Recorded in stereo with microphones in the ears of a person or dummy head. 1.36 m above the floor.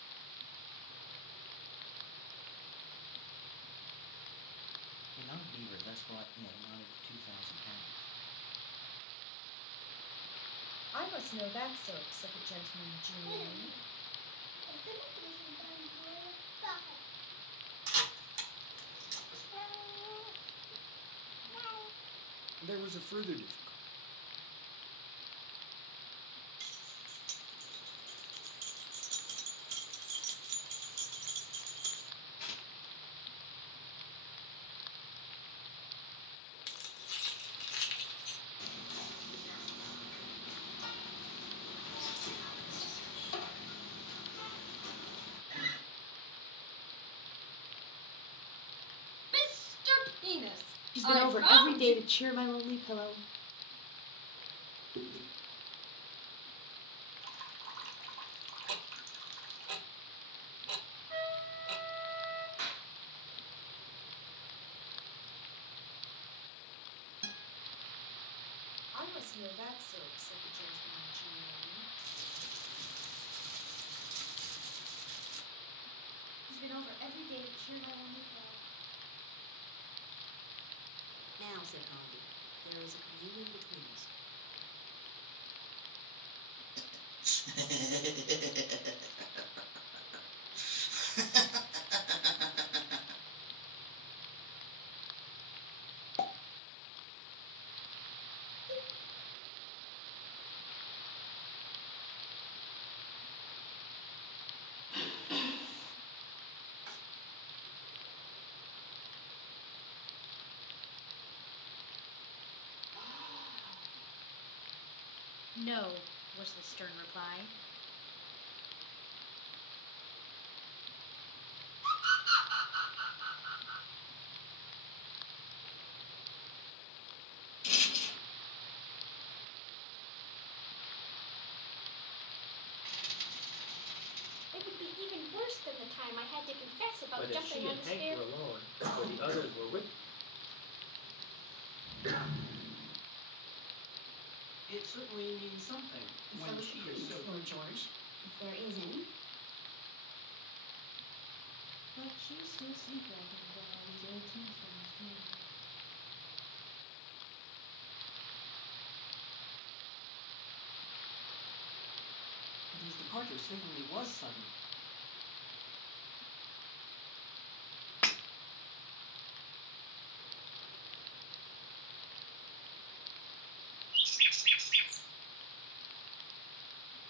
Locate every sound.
5.2 s a man speaking: 45° left (ahead or behind), 0.8 m
10.9 s a woman speaking: 15° left (ahead or behind), 0.9 m
13.2 s a child speaking: 60° right (ahead or behind), 3 m
17.9 s a camera shutter: 70° right (ahead or behind), 2.5 m
19.5 s a cat meowing: 20° left (ahead or behind), 0.7 m
22.6 s a man speaking: 55° right (ahead or behind), 0.5 m
26.6 s keys jangling: 50° right (ahead or behind), 1.0 m
32.4 s tearing paper: 45° left (ahead or behind), 1.0 m
36.7 s keys jangling: 65° left (ahead or behind), 0.9 m
38.6 s whispering: 65° left (ahead or behind), 1.7 m
45.5 s a guitar: 50° right (ahead or behind), 1.4 m
49.3 s a shout: 25° right (ahead or behind), 0.6 m
51.0 s a woman speaking: 30° left (ahead or behind), 0.9 m
55.0 s chewing: 60° right (ahead or behind), 0.9 m
57.2 s dripping: 65° right (ahead or behind), 0.9 m
58.7 s ticking: 70° right (ahead or behind), 0.6 m
61.1 s a trumpet: 60° right (ahead or behind), 1.4 m
62.6 s a clap: 55° right (ahead or behind), 2 m
67.2 s a guitar: 10° right (ahead or behind), 0.9 m
68.9 s a woman speaking: 90° right, 1.8 m
72.0 s crumpling: 70° right (ahead or behind), 1.2 m
76.5 s a woman speaking: 65° right (ahead or behind), 2 m
81.4 s a woman speaking: 65° right (ahead or behind), 1.0 m
86.8 s laughter: 55° right (ahead or behind), 2.5 m
96.2 s a pop: 50° left (ahead or behind), 0.5 m
98.7 s a cowbell: 35° right (ahead or behind), 1.2 m
104.9 s throat clearing: 5° left (ahead or behind), 1.1 m
106.9 s a drawer: 75° right (ahead or behind), 2.5 m
112.9 s a gasp: 45° right (ahead or behind), 1.0 m
115.5 s a woman speaking: 70° left (ahead or behind), 0.8 m
121.8 s a scream: 45° right (ahead or behind), 0.7 m
127.6 s a rattle: 35° left (ahead or behind), 0.7 m
132.8 s frying: 65° right (ahead or behind), 2.5 m
134.5 s a woman speaking: 30° right (ahead or behind), 0.8 m
137.2 s a man speaking: 80° left, 1.0 m
138.8 s a cough: 50° right (ahead or behind), 1.2 m
144.7 s a woman speaking: 60° left (ahead or behind), 2 m
146.3 s a woman speaking: 75° right (ahead or behind), 3 m
152.0 s a woman speaking: 45° left (ahead or behind), 1.7 m
162.7 s a man speaking: 35° left (ahead or behind), 1.4 m
168.0 s breaking glass: 10° left (ahead or behind), 0.7 m
173.9 s a bird: 45° right (ahead or behind), 1.2 m